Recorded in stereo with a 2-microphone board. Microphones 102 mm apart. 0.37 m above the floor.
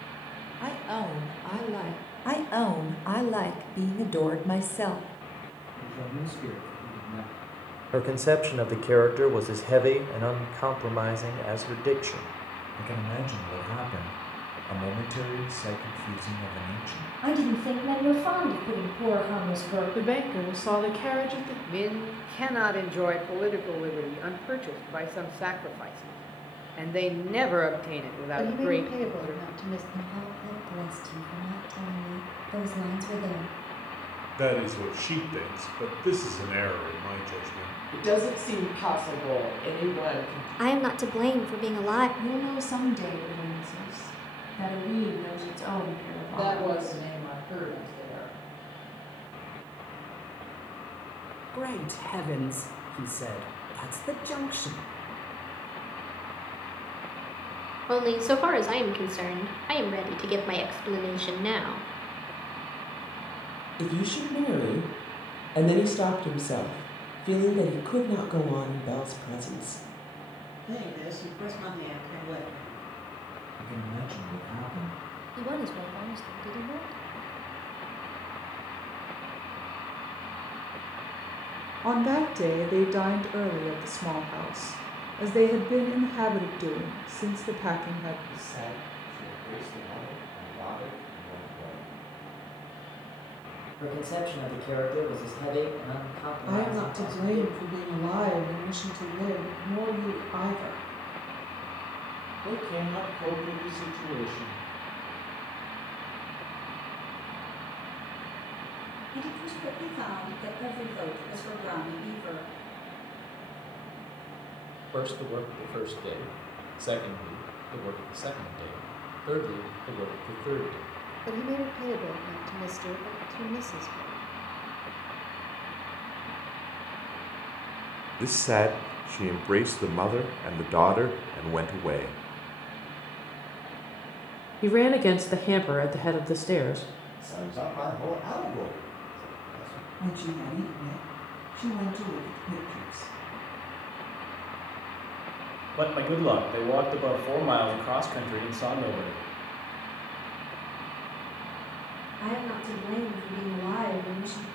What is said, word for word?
I own, I like. I own, I like being adored myself. Her conception of the character was as heavy and uncompromising as her diction. I can imagine what happened. A momentary psychic fusing of an ancient. I didn't think men were fond of putting poor harmless Burke. The banker saw the carriage at the... Men cannot enjoy political liberty unpurchased by some sacrifices, and they never obtain it without a great... But you made payable not to miss them all. Blessed you for not telling me those lines were there. That is what she thinks, but this is an error in my judgment. It doesn't seem possible anyone can... I am not to blame for being alive. You'll know someday, Princess, that a weed knows its own pair of arms. That was the name I heard of there. Great heavens, he said. That's the junction. Only, so far as I am concerned, I am ready to give my explanation now. If you should marry... And then he stopped himself, feeling that he could not go on in Belle's presence. Saying this, he pressed my hand and went. I can imagine what happened. He won his way honestly, did he not? On that day, they dined early at the small house, as they had been in the habit of doing since the packing had been said. Her conception of the character was as heavy and uncompromising. I am not to blame for being alive and wishing to live, nor you either. They cannot cope with the situation. And it was quickly found that every vote was for Brownie Beaver. First, the work of the first day. Secondly, the work of the second day. Thirdly, the work of the third day. But he made it payable not to Mister but to Missus Burke. This said, she embraced the mother and the daughter and went away. He ran against the hamper at the head of the stairs. Sums up my whole allegory. When she had eaten it, she went to look at the pictures. But by good luck, they walked about four miles across country and saw nobody. I am not to blame for being alive and wishing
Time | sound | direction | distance
0.6 | a woman speaking | 15° right (ahead or behind) | 1.5 m
2.2 | a woman speaking | 25° left (ahead or behind) | 1.3 m
5.8 | a man speaking | 25° left (ahead or behind) | 6.5 m
7.9 | a man speaking | 25° right (ahead or behind) | 1.0 m
12.8 | a man speaking | 25° left (ahead or behind) | 1.8 m
17.2 | a woman speaking | 40° right (ahead or behind) | 2 m
19.9 | a woman speaking | 10° left (ahead or behind) | 1.4 m
21.7 | a man speaking | 10° right (ahead or behind) | 1.0 m
28.4 | a woman speaking | 10° left (ahead or behind) | 1.7 m
29.9 | a woman speaking | 45° right (ahead or behind) | 2.5 m
34.4 | a man speaking | 30° right (ahead or behind) | 1.6 m
37.9 | a woman speaking | 15° left (ahead or behind) | 3 m
40.6 | a woman speaking | centre (ahead or behind) | 0.9 m
42.2 | a woman speaking | 25° left (ahead or behind) | 2.5 m
46.3 | a woman speaking | 50° right (ahead or behind) | 6 m
51.5 | a man speaking | 20° left (ahead or behind) | 1.2 m
57.9 | a woman speaking | 10° right (ahead or behind) | 1.1 m
63.8 | a woman speaking | 55° left (ahead or behind) | 1.5 m
70.7 | a man speaking | 30° right (ahead or behind) | 5 m
73.6 | a man speaking | 55° right (ahead or behind) | 6 m
75.4 | a woman speaking | 40° right (ahead or behind) | 1.5 m
81.8 | a woman speaking | 30° right (ahead or behind) | 0.9 m
88.3 | a man speaking | 35° right (ahead or behind) | 2.5 m
93.8 | a man speaking | 50° left (ahead or behind) | 4.5 m
96.5 | a woman speaking | 50° right (ahead or behind) | 1.8 m
102.4 | a man speaking | 45° right (ahead or behind) | 5.5 m
109.1 | a woman speaking | 50° right (ahead or behind) | 5 m
114.9 | a man speaking | 55° right (ahead or behind) | 1.8 m
121.3 | a woman speaking | 30° right (ahead or behind) | 1.2 m
128.2 | a man speaking | 20° right (ahead or behind) | 0.8 m
134.6 | a woman speaking | 30° left (ahead or behind) | 0.9 m
137.2 | a man speaking | 10° left (ahead or behind) | 3 m
140.0 | a woman speaking | 20° left (ahead or behind) | 2.5 m
145.8 | a man speaking | 35° right (ahead or behind) | 2 m
152.2 | a woman speaking | 15° left (ahead or behind) | 6.5 m